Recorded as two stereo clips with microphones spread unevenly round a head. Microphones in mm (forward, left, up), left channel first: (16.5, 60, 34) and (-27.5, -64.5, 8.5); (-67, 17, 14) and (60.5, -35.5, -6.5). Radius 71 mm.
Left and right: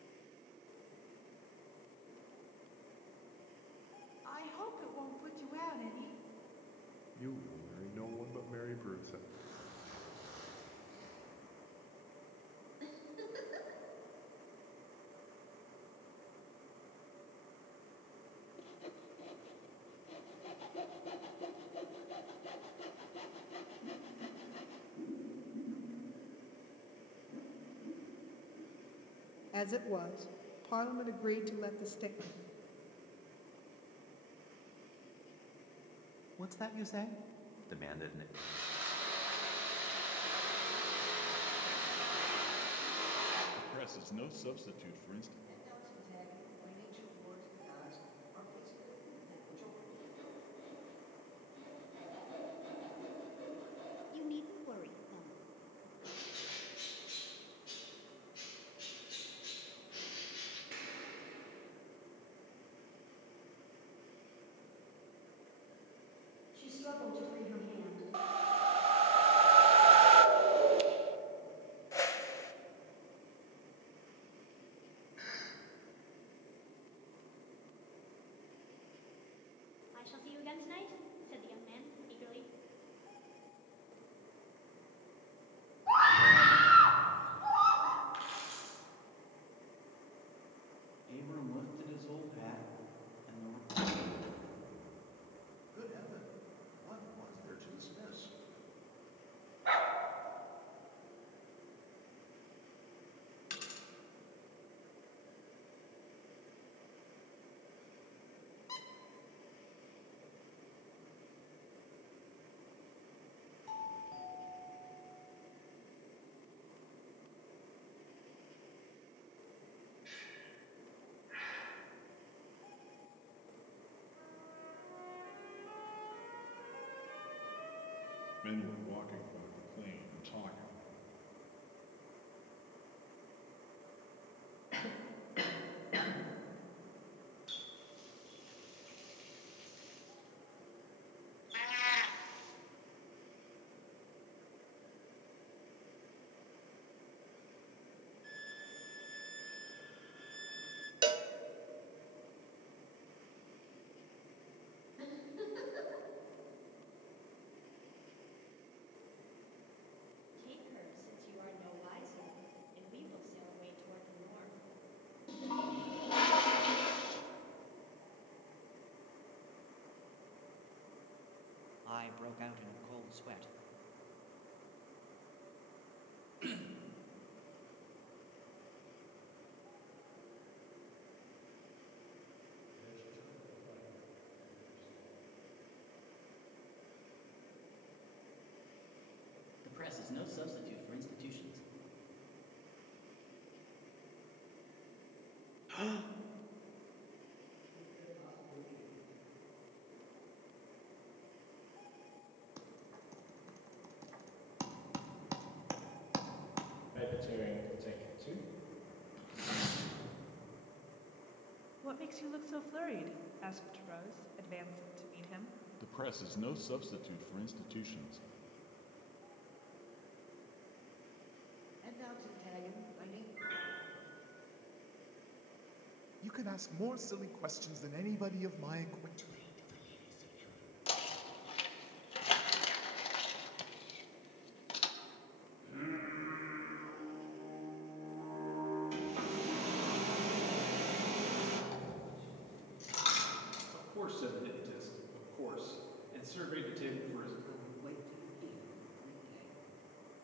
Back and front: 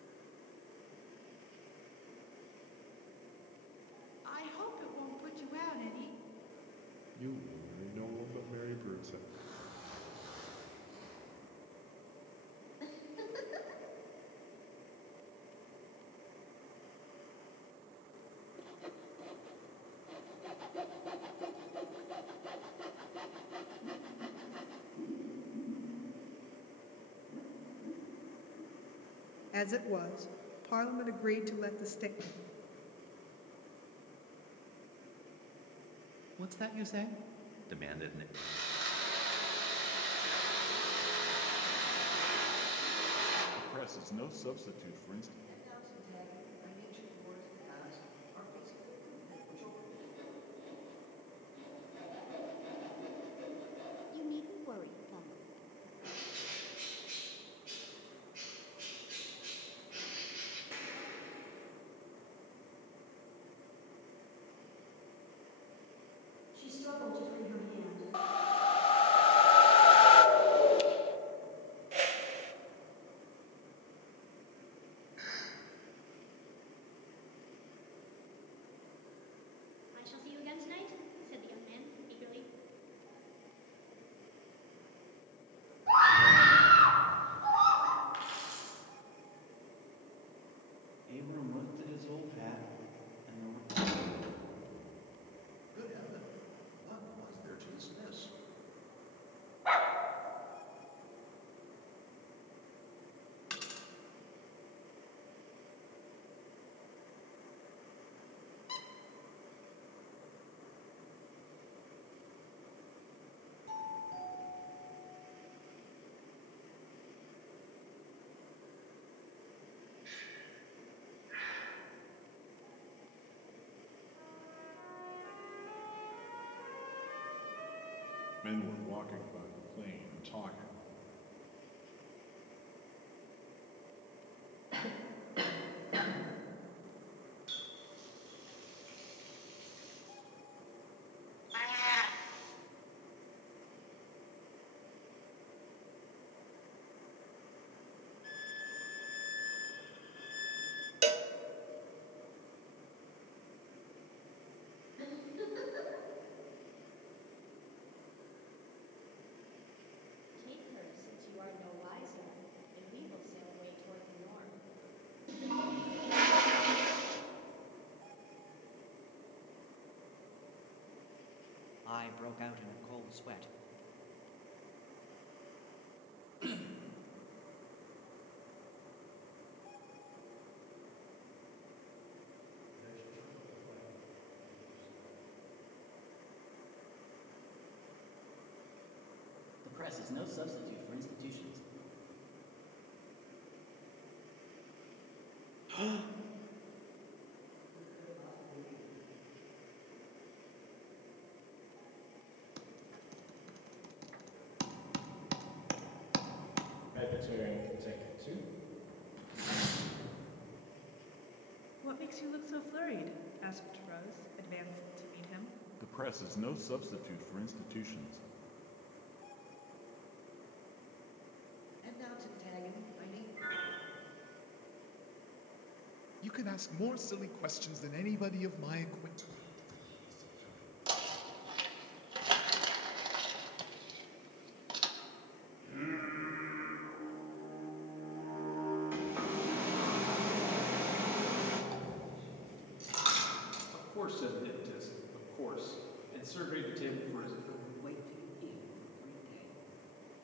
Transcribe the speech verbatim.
I hope it won't put you out any. You will marry no one but Mary Broodson. As it was, Parliament agreed to let the state... What's that you say? Demanded Nick. The press is no substitute for instant. You needn't worry, Plum. She struggled to free her hand. I shall see you again tonight, said the young man eagerly. Abram lifted his old hat, and the... Good heaven! What was there to dismiss? Men were walking about the plain and talking. Take her, since you are no wiser, and we will sail away toward the north. I broke out in a cold sweat. Then she took up the flame and hid herself. The press is no substitute for institutions. Who could it possibly be? Racketeering, take two. What makes you look so flurried? Asked Rose, advancing to meet him. The press is no substitute for institutions. And now to tell you, I need... You can ask more silly questions than anybody of my acquaintance. Of course, said the hypnotist. Of course. And surveyed the table for his... I will wait till you hear from three K.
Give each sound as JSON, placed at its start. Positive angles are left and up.
{"t": 4.2, "sound": "a woman speaking", "azimuth_deg": 145, "distance_m": 1.3}
{"t": 7.2, "sound": "a man speaking", "azimuth_deg": -10, "distance_m": 0.8}
{"t": 9.3, "sound": "a zipper", "azimuth_deg": -75, "distance_m": 5.0}
{"t": 12.8, "sound": "a giggle", "azimuth_deg": -135, "distance_m": 2.0}
{"t": 18.6, "sound": "sawing", "azimuth_deg": 45, "distance_m": 0.9}
{"t": 23.8, "sound": "boiling", "azimuth_deg": -30, "distance_m": 5.0}
{"t": 29.5, "sound": "a woman speaking", "azimuth_deg": 130, "distance_m": 0.6}
{"t": 32.2, "sound": "a snare drum", "azimuth_deg": 180, "distance_m": 1.3}
{"t": 36.4, "sound": "a man speaking", "azimuth_deg": -5, "distance_m": 0.7}
{"t": 38.3, "sound": "sawing", "azimuth_deg": -30, "distance_m": 2.0}
{"t": 43.5, "sound": "a man speaking", "azimuth_deg": 85, "distance_m": 0.7}
{"t": 45.5, "sound": "a man speaking", "azimuth_deg": -50, "distance_m": 4.5}
{"t": 49.9, "sound": "sawing", "azimuth_deg": -60, "distance_m": 5.5}
{"t": 54.1, "sound": "a woman speaking", "azimuth_deg": 90, "distance_m": 0.8}
{"t": 56.0, "sound": "a bird", "azimuth_deg": 10, "distance_m": 3.5}
{"t": 60.7, "sound": "an explosion", "azimuth_deg": -100, "distance_m": 2.0}
{"t": 66.5, "sound": "a woman speaking", "azimuth_deg": -15, "distance_m": 5.0}
{"t": 68.1, "sound": "a whoosh", "azimuth_deg": -150, "distance_m": 0.5}
{"t": 71.9, "sound": "a whoosh", "azimuth_deg": 0, "distance_m": 0.6}
{"t": 75.2, "sound": "a cough", "azimuth_deg": -10, "distance_m": 4.0}
{"t": 79.9, "sound": "a woman speaking", "azimuth_deg": -15, "distance_m": 1.4}
{"t": 85.9, "sound": "a scream", "azimuth_deg": -15, "distance_m": 3.0}
{"t": 88.1, "sound": "a dropped coin", "azimuth_deg": -60, "distance_m": 3.0}
{"t": 91.1, "sound": "a man speaking", "azimuth_deg": 15, "distance_m": 2.0}
{"t": 93.7, "sound": "tearing paper", "azimuth_deg": 15, "distance_m": 3.5}
{"t": 95.7, "sound": "a man speaking", "azimuth_deg": -40, "distance_m": 2.0}
{"t": 99.7, "sound": "a dog barking", "azimuth_deg": -110, "distance_m": 2.5}
{"t": 103.5, "sound": "a dropped coin", "azimuth_deg": 75, "distance_m": 1.8}
{"t": 108.7, "sound": "a squeak", "azimuth_deg": 120, "distance_m": 1.1}
{"t": 113.7, "sound": "a doorbell", "azimuth_deg": -15, "distance_m": 4.0}
{"t": 120.0, "sound": "breathing", "azimuth_deg": -20, "distance_m": 1.1}
{"t": 124.1, "sound": "a trumpet", "azimuth_deg": -75, "distance_m": 5.0}
{"t": 128.4, "sound": "a man speaking", "azimuth_deg": 70, "distance_m": 1.3}
{"t": 134.7, "sound": "a cough", "azimuth_deg": 30, "distance_m": 2.0}
{"t": 137.5, "sound": "a running tap", "azimuth_deg": -20, "distance_m": 2.5}
{"t": 141.5, "sound": "a cat meowing", "azimuth_deg": 90, "distance_m": 0.6}
{"t": 148.2, "sound": "a violin", "azimuth_deg": 150, "distance_m": 0.6}
{"t": 151.0, "sound": "a cowbell", "azimuth_deg": -60, "distance_m": 0.6}
{"t": 155.0, "sound": "a giggle", "azimuth_deg": -25, "distance_m": 5.0}
{"t": 160.4, "sound": "a woman speaking", "azimuth_deg": -80, "distance_m": 2.0}
{"t": 165.3, "sound": "a toilet flushing", "azimuth_deg": 15, "distance_m": 0.9}
{"t": 171.8, "sound": "a man speaking", "azimuth_deg": -150, "distance_m": 0.7}
{"t": 176.4, "sound": "throat clearing", "azimuth_deg": -85, "distance_m": 1.0}
{"t": 182.8, "sound": "a man speaking", "azimuth_deg": -45, "distance_m": 5.5}
{"t": 189.6, "sound": "a man speaking", "azimuth_deg": 45, "distance_m": 1.8}
{"t": 195.7, "sound": "a gasp", "azimuth_deg": 0, "distance_m": 0.7}
{"t": 197.7, "sound": "a man speaking", "azimuth_deg": -60, "distance_m": 5.5}
{"t": 202.6, "sound": "typing on a keyboard", "azimuth_deg": -35, "distance_m": 0.7}
{"t": 206.9, "sound": "tearing paper", "azimuth_deg": -15, "distance_m": 3.5}
{"t": 211.8, "sound": "a woman speaking", "azimuth_deg": 165, "distance_m": 1.0}
{"t": 215.8, "sound": "a man speaking", "azimuth_deg": 90, "distance_m": 0.5}
{"t": 221.8, "sound": "a man speaking", "azimuth_deg": 175, "distance_m": 2.0}
{"t": 223.4, "sound": "a piano", "azimuth_deg": -90, "distance_m": 5.5}
{"t": 226.2, "sound": "a man speaking", "azimuth_deg": -175, "distance_m": 0.6}
{"t": 229.2, "sound": "whispering", "azimuth_deg": 35, "distance_m": 1.3}
{"t": 230.9, "sound": "knocking", "azimuth_deg": 20, "distance_m": 0.7}
{"t": 235.6, "sound": "singing", "azimuth_deg": -50, "distance_m": 2.5}
{"t": 238.9, "sound": "a hair dryer", "azimuth_deg": -95, "distance_m": 1.5}
{"t": 241.7, "sound": "a dropped coin", "azimuth_deg": 35, "distance_m": 2.0}
{"t": 243.7, "sound": "a man speaking", "azimuth_deg": -145, "distance_m": 1.9}
{"t": 247.5, "sound": "a man speaking", "azimuth_deg": -155, "distance_m": 2.0}